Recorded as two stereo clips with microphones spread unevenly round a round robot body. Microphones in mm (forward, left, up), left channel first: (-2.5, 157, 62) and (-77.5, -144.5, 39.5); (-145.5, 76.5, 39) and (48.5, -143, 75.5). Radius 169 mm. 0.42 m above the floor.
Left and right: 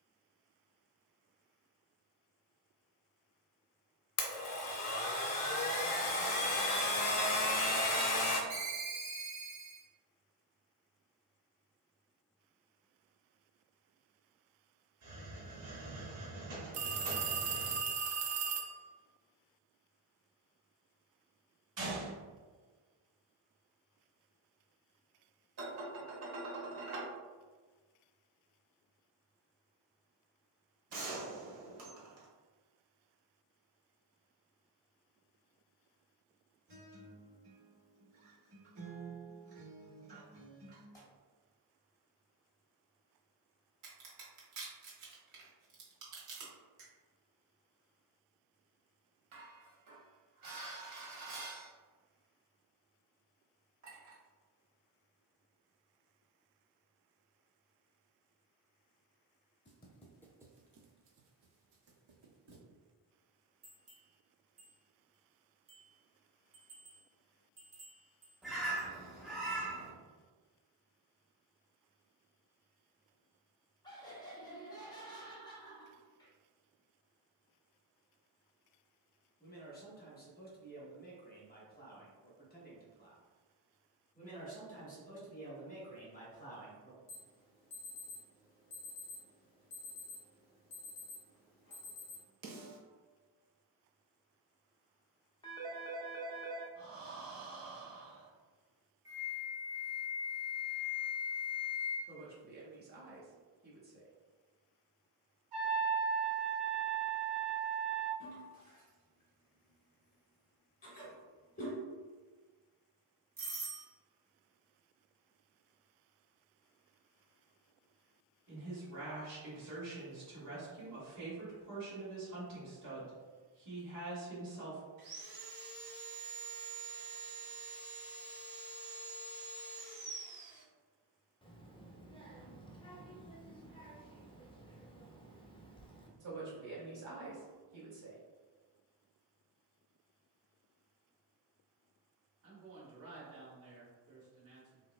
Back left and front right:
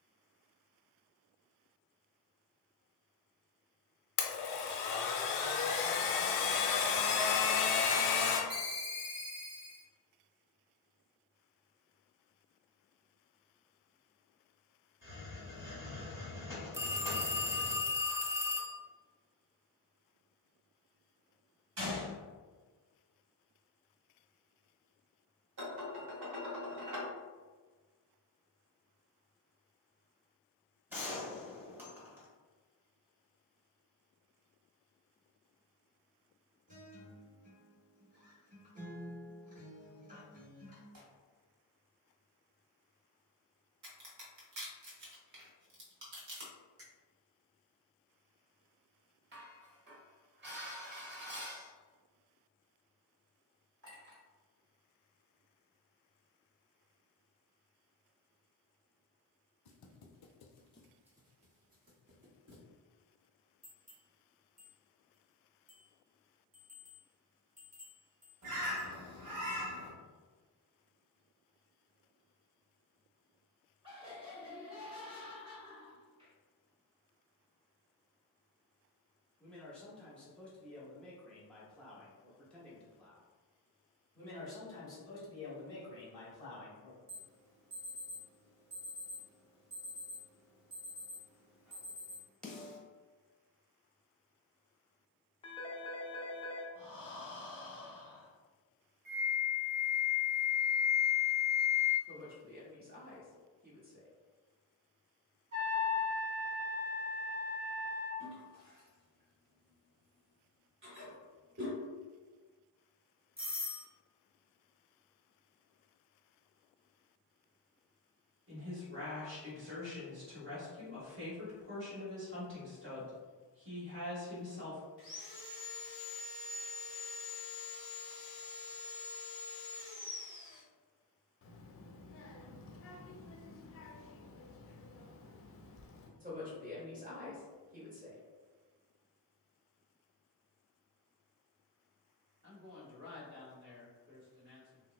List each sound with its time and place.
4.2 s a blender: 120° left, 0.6 m
8.5 s a ringtone: 120° right, 1.6 m
15.0 s a hiss: 135° right, 1.7 m
16.7 s a phone ringing: 135° right, 0.5 m
21.8 s a gunshot: 75° right, 1.6 m
25.6 s dishes clattering: 70° right, 1.0 m
30.9 s a gunshot: 135° right, 1.3 m
36.7 s a guitar: 110° right, 1.9 m
40.9 s tearing paper: 5° right, 1.0 m
43.8 s a crack: 75° right, 1.2 m
46.8 s a finger snap: 90° right, 1.3 m
49.3 s dishes clattering: 105° right, 1.5 m
53.8 s a clink: 100° right, 1.8 m
59.6 s footsteps: 125° left, 0.9 m; by 62.6 s 95° right, 1.8 m
63.6 s a bell: 110° right, 1.2 m
68.4 s a bird: 15° right, 0.6 m
73.8 s laughter: 10° left, 1.0 m
79.4 s a man speaking: 65° left, 0.9 m
84.2 s a man speaking: 95° left, 1.4 m
87.1 s an alarm: 25° left, 1.0 m
92.4 s a snare drum: 140° right, 1.0 m
95.4 s a phone ringing: 140° left, 0.6 m
96.8 s breathing: 140° right, 1.5 m
99.0 s a flute: 25° right, 0.9 m
102.1 s a woman speaking: 95° right, 1.1 m
105.5 s a trumpet: 95° right, 1.4 m
108.2 s a toilet flushing: 10° left, 0.9 m
113.4 s a doorbell: 115° right, 1.3 m
118.5 s a woman speaking: 95° right, 1.5 m
125.0 s sawing: 140° right, 1.7 m
131.4 s a child speaking: 150° left, 0.8 m
136.2 s a woman speaking: 115° right, 1.7 m
142.4 s a man speaking: 90° right, 1.5 m